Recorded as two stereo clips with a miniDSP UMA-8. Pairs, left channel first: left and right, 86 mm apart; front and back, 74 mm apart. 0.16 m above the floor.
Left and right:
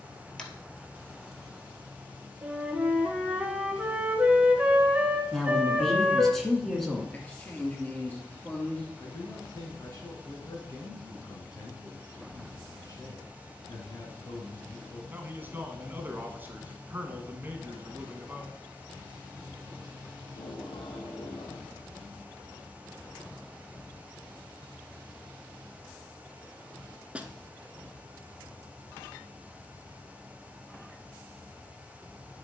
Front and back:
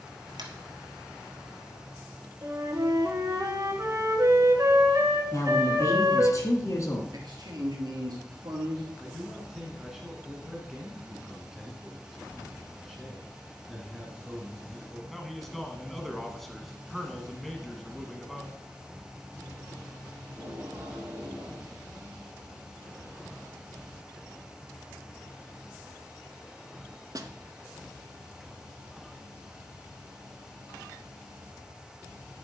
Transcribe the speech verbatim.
Now, when the baby was two years old, exchange means funds. I do not think I shall ever again become thankful and have told people. Now he is gone, and other officers, colonels, and majors are moving about.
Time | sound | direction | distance
0.4 | tapping | 170° left | 1.3 m
2.4 | a flute | 165° right | 1.8 m
5.3 | a man speaking | 5° left | 1.9 m
7.1 | a man speaking | 160° left | 2.5 m
9.0 | a man speaking | 95° left | 2 m
15.1 | a man speaking | 85° right | 1.3 m
20.3 | tape being pulled | 110° left | 2.5 m
27.1 | a snare drum | 165° right | 0.7 m